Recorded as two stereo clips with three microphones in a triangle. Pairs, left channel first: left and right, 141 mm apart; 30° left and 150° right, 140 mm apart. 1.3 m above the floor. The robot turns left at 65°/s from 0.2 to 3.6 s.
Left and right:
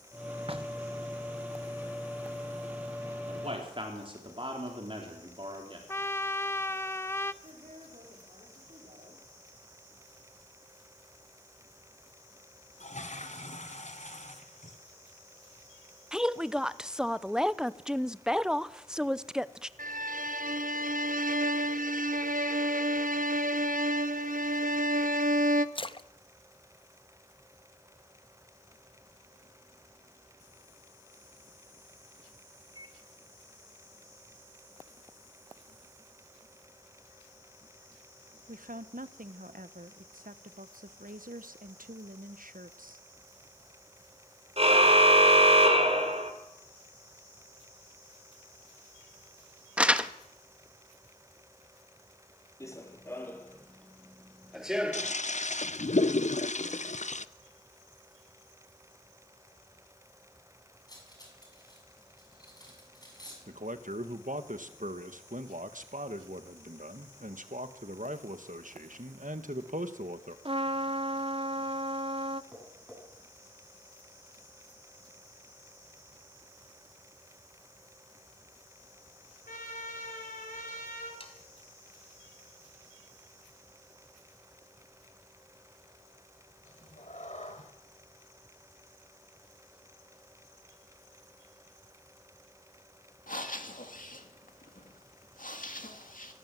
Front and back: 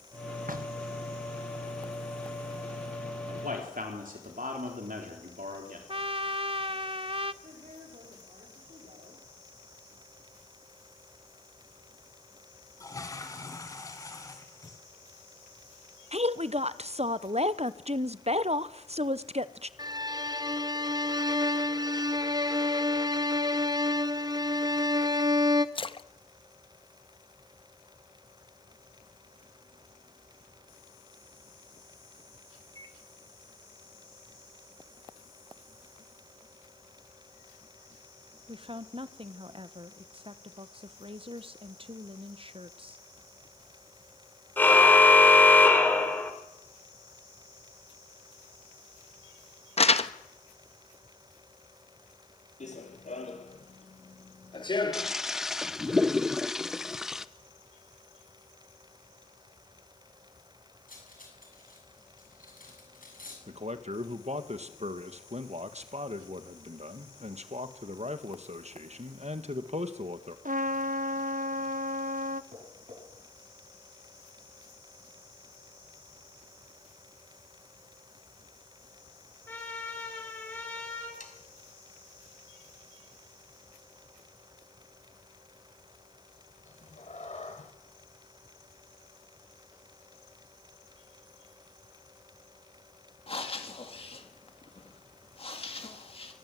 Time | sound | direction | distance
0.5 | knocking | 135° right | 1.2 m
3.3 | a man speaking | 120° right | 3.5 m
5.9 | a trumpet | 165° left | 0.5 m
7.4 | a woman speaking | 115° right | 4.5 m
12.8 | a toilet flushing | 90° left | 2 m
16.1 | a woman speaking | 175° right | 0.7 m
19.8 | a violin | 90° right | 0.9 m
25.8 | a splash | 60° left | 0.7 m
32.8 | a microwave | 35° right | 1.5 m
38.5 | a woman speaking | 100° right | 0.9 m
44.6 | a car horn | 45° right | 3 m
49.8 | crumpling | 10° right | 0.9 m
52.6 | running footsteps | 25° left | 2.5 m
54.9 | a toilet flushing | 125° left | 0.6 m
60.9 | cutlery clinking | 30° left | 6.5 m
63.5 | a man speaking | 110° right | 1.5 m
70.5 | a trumpet | 140° right | 0.7 m
72.5 | tapping | 175° right | 8 m
79.5 | a trumpet | 105° left | 5.5 m
81.2 | sawing | 45° left | 3 m
86.7 | a cat meowing | 60° left | 3 m
93.3 | breathing | 75° left | 2 m